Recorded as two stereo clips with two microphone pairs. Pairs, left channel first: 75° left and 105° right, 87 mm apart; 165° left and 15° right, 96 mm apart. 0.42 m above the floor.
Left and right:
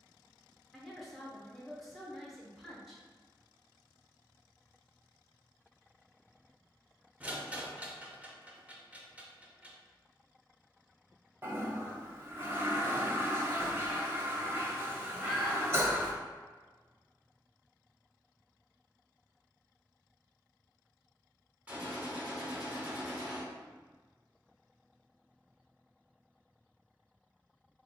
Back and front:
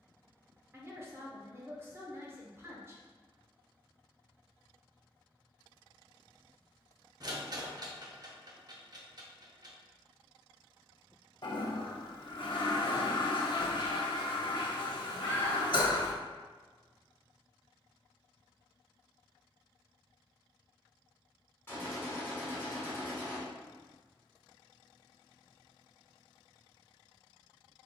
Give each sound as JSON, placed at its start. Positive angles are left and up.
{"t": 0.7, "sound": "a woman speaking", "azimuth_deg": -10, "distance_m": 0.9}
{"t": 7.2, "sound": "a rattle", "azimuth_deg": -35, "distance_m": 0.6}
{"t": 11.4, "sound": "a toilet flushing", "azimuth_deg": -165, "distance_m": 0.6}
{"t": 15.2, "sound": "a shout", "azimuth_deg": 165, "distance_m": 0.7}
{"t": 21.7, "sound": "a gunshot", "azimuth_deg": -165, "distance_m": 1.5}